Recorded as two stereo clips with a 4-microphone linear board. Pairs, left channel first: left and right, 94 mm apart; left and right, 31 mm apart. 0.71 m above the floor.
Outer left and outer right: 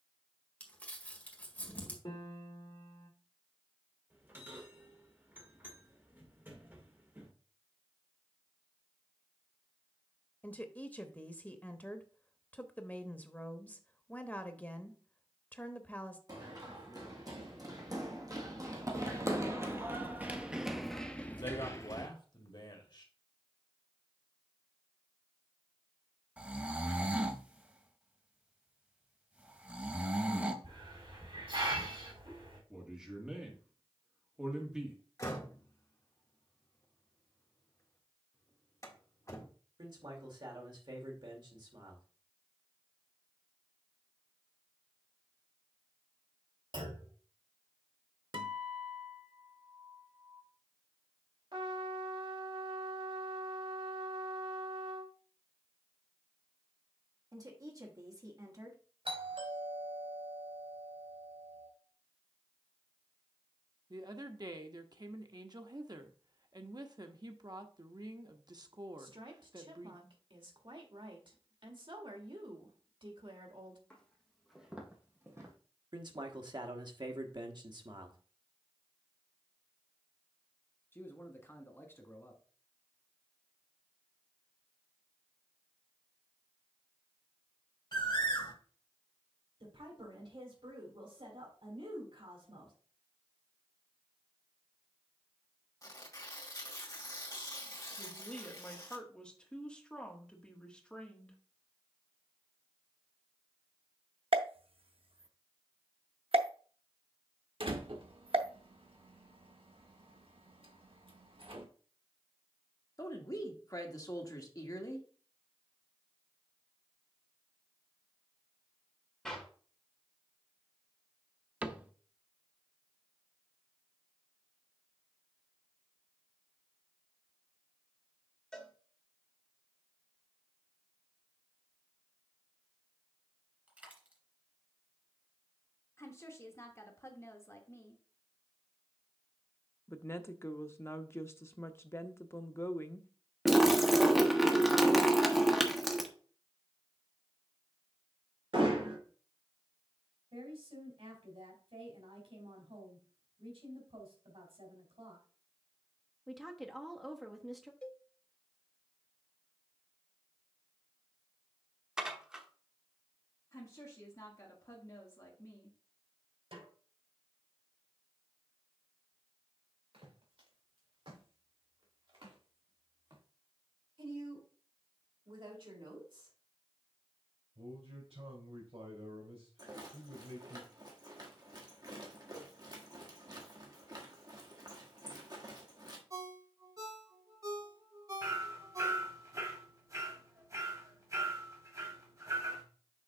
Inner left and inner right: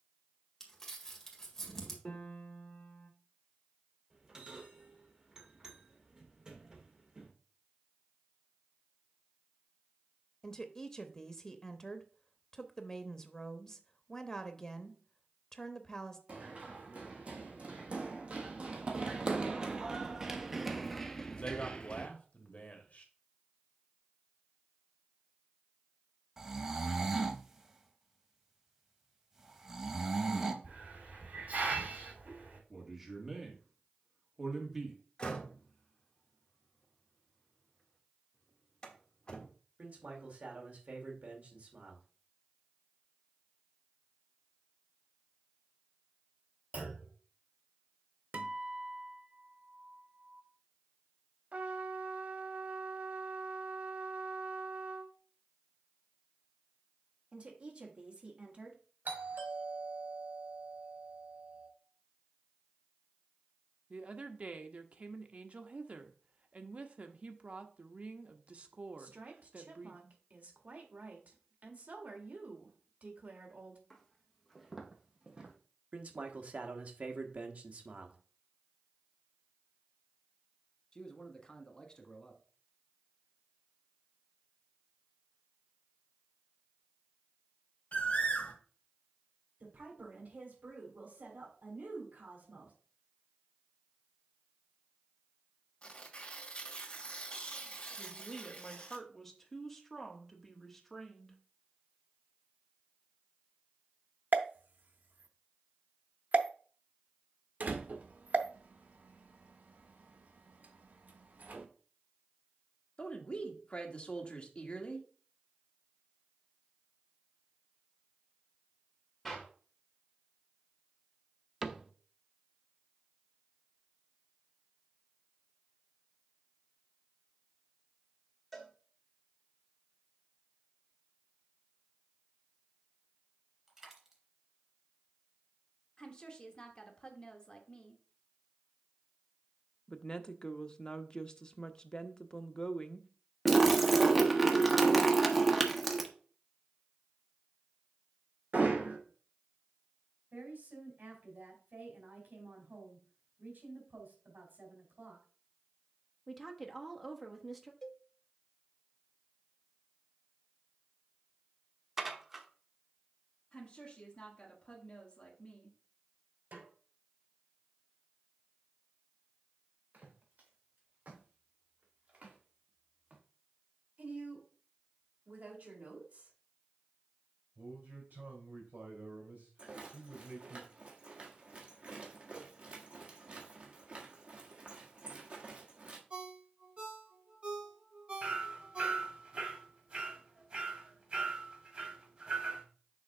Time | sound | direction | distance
0.6 | crumpling | 15° left (ahead or behind) | 1.8 m
2.0 | a piano | 55° left (ahead or behind) | 1.9 m
4.1 | a bell | 25° right (ahead or behind) | 1.8 m
10.4 | a woman speaking | 20° left (ahead or behind) | 0.7 m
16.3 | running footsteps | 45° right (ahead or behind) | 2.5 m
21.4 | a man speaking | 50° left (ahead or behind) | 1.6 m
26.4 | snoring | 15° right (ahead or behind) | 0.9 m
30.6 | a hiss | 65° right (ahead or behind) | 4.5 m
32.7 | a man speaking | 10° right (ahead or behind) | 1.7 m
35.2 | a door slam | 35° left (ahead or behind) | 1.4 m
39.8 | a man speaking | 55° right (ahead or behind) | 2 m
46.7 | a clunk | 60° right (ahead or behind) | 3.5 m
48.3 | a guitar | 55° right (ahead or behind) | 0.7 m
51.5 | a trumpet | 55° right (ahead or behind) | 0.9 m
57.3 | a woman speaking | 40° right (ahead or behind) | 1.6 m
59.0 | a doorbell | 75° right (ahead or behind) | 4 m
63.9 | a woman speaking | 45° right (ahead or behind) | 0.8 m
69.0 | a woman speaking | 60° right (ahead or behind) | 1.8 m
73.9 | footsteps | 10° left (ahead or behind) | 1.9 m
75.9 | a man speaking | 50° right (ahead or behind) | 1.1 m
80.9 | a man speaking | 25° left (ahead or behind) | 1.2 m
87.9 | a bird | 50° left (ahead or behind) | 1.8 m
89.6 | a woman speaking | 70° right (ahead or behind) | 3 m
95.8 | tearing paper | 35° left (ahead or behind) | 2 m
98.0 | a woman speaking | 10° left (ahead or behind) | 1.5 m
104.3 | a pop | 75° right (ahead or behind) | 0.6 m
107.6 | a door slam | 70° right (ahead or behind) | 1.3 m
113.0 | a woman speaking | 40° left (ahead or behind) | 1.3 m
119.2 | a clap | 5° left (ahead or behind) | 2.5 m
121.6 | a cupboard door | 15° right (ahead or behind) | 0.6 m
128.5 | a cowbell | 5° left (ahead or behind) | 1.5 m
133.7 | a dropped coin | 15° right (ahead or behind) | 2.5 m
136.0 | a woman speaking | 30° left (ahead or behind) | 1.1 m
139.9 | a woman speaking | 25° left (ahead or behind) | 0.6 m
143.4 | a splash | 5° right (ahead or behind) | 1.0 m
148.5 | hammering | 75° right (ahead or behind) | 3.5 m
150.3 | a woman speaking | 80° right | 3 m
156.3 | a woman speaking | centre (ahead or behind) | 1.1 m
157.8 | a cowbell | 15° left (ahead or behind) | 0.6 m
162.0 | dishes clattering | 10° right (ahead or behind) | 0.9 m
163.5 | a woman speaking | 35° left (ahead or behind) | 1.7 m
166.5 | a snare drum | 75° right (ahead or behind) | 3.5 m
169.9 | footsteps | 75° right (ahead or behind) | 3.5 m
174.0 | a woman speaking | 60° right (ahead or behind) | 3 m
177.6 | a man speaking | 80° right | 3 m
179.6 | a rattle | 45° right (ahead or behind) | 1.6 m
186.1 | a ringtone | 40° right (ahead or behind) | 1.5 m
188.2 | hammering | 35° right (ahead or behind) | 1.6 m